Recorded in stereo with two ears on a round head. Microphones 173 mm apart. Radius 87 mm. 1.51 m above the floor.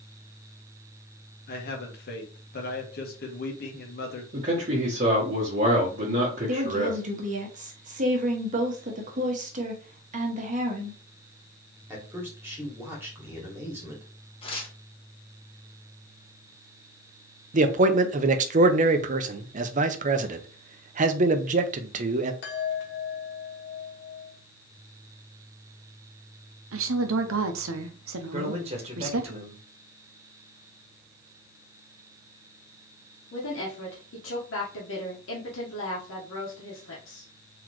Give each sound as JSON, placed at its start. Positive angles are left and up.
{"t": 1.5, "sound": "a man speaking", "side_deg": 55, "distance_m": 1.1}
{"t": 4.3, "sound": "a man speaking", "side_deg": -40, "distance_m": 1.3}
{"t": 6.5, "sound": "a woman speaking", "side_deg": -40, "distance_m": 1.2}
{"t": 11.9, "sound": "a man speaking", "side_deg": -10, "distance_m": 1.9}
{"t": 14.4, "sound": "tearing paper", "side_deg": 30, "distance_m": 0.9}
{"t": 17.5, "sound": "a man speaking", "side_deg": -40, "distance_m": 0.5}
{"t": 22.4, "sound": "a chime", "side_deg": 55, "distance_m": 1.2}
{"t": 26.7, "sound": "a woman speaking", "side_deg": -80, "distance_m": 0.7}
{"t": 28.3, "sound": "a man speaking", "side_deg": -35, "distance_m": 1.3}
{"t": 33.3, "sound": "a woman speaking", "side_deg": 75, "distance_m": 1.2}